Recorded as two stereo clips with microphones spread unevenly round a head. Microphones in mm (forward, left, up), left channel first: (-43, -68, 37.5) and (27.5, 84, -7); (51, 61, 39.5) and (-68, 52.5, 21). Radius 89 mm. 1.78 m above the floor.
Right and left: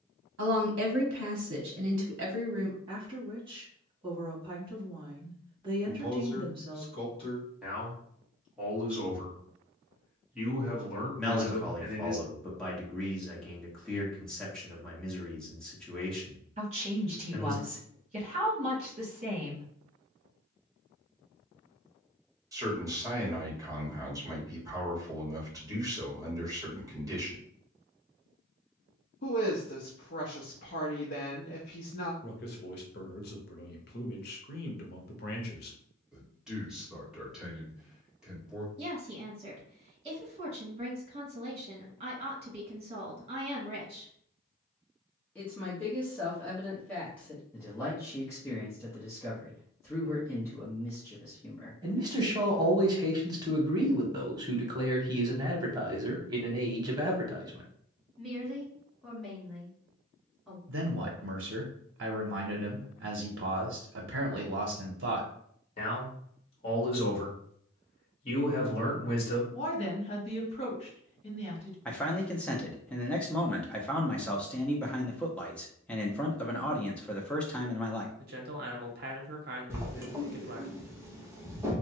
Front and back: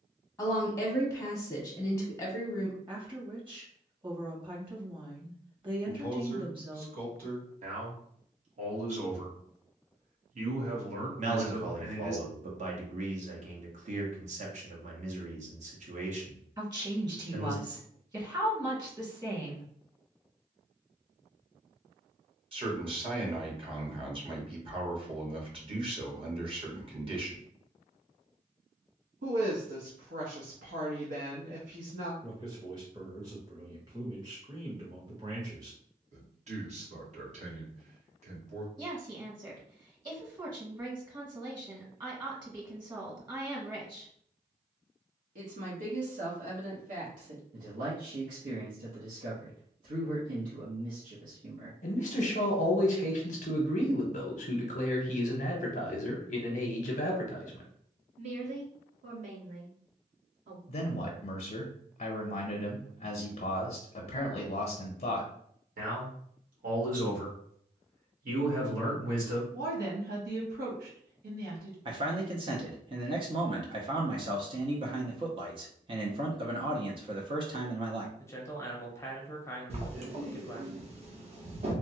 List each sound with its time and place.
0.4 s a woman speaking: 50° left, 0.9 m
2.9 s a woman speaking: 135° left, 1.9 m
5.8 s a man speaking: 175° right, 1.3 m
7.6 s a man speaking: 155° left, 1.4 m
11.2 s a man speaking: 160° left, 1.3 m
16.6 s a woman speaking: 125° left, 1.9 m
22.5 s a man speaking: 135° left, 1.4 m
29.2 s a woman speaking: 160° right, 0.8 m
32.2 s a man speaking: 100° right, 0.8 m
36.1 s a man speaking: 160° left, 1.6 m
38.8 s a woman speaking: 125° left, 1.8 m
45.4 s a woman speaking: 165° left, 1.2 m
47.5 s a man speaking: straight behind, 0.9 m
51.8 s a man speaking: 10° right, 0.7 m
58.2 s a woman speaking: 155° left, 1.6 m
60.7 s a man speaking: 30° left, 0.6 m
65.8 s a man speaking: 175° right, 1.2 m
69.5 s a woman speaking: 165° right, 1.4 m
71.8 s a man speaking: 150° right, 0.5 m
78.2 s a man speaking: 40° left, 0.8 m
79.7 s writing: 145° left, 1.0 m